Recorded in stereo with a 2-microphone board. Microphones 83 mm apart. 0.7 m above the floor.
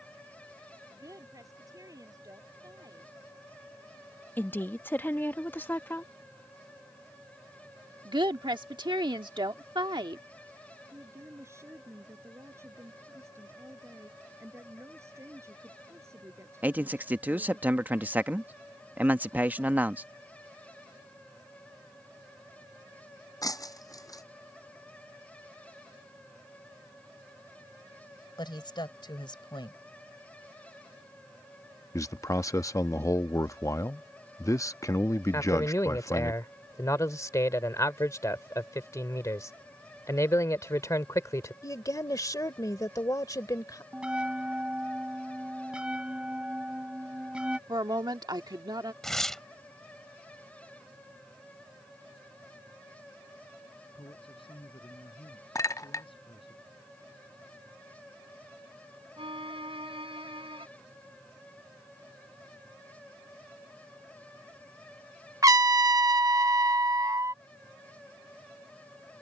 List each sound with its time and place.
0.9 s a woman speaking: 35° right (ahead or behind); by 3.1 s 45° right (ahead or behind)
4.4 s a woman speaking: 20° left (ahead or behind)
8.1 s a woman speaking: 60° right (ahead or behind)
10.9 s a woman speaking: 30° right (ahead or behind)
16.6 s a man speaking: 20° right (ahead or behind)
23.4 s breaking glass: 40° left (ahead or behind)
28.4 s a woman speaking: 55° left (ahead or behind)
31.9 s a man speaking: 35° left (ahead or behind)
35.3 s a man speaking: 40° left (ahead or behind)
41.6 s a woman speaking: 40° left (ahead or behind)
43.9 s a bell: 10° right (ahead or behind)
47.7 s a woman speaking: 50° right (ahead or behind)
49.0 s tearing paper: 5° left (ahead or behind)
53.9 s a man speaking: 80° left
55.5 s a clink: 35° left (ahead or behind)
59.2 s a violin: 80° right
65.4 s a trumpet: 40° right (ahead or behind)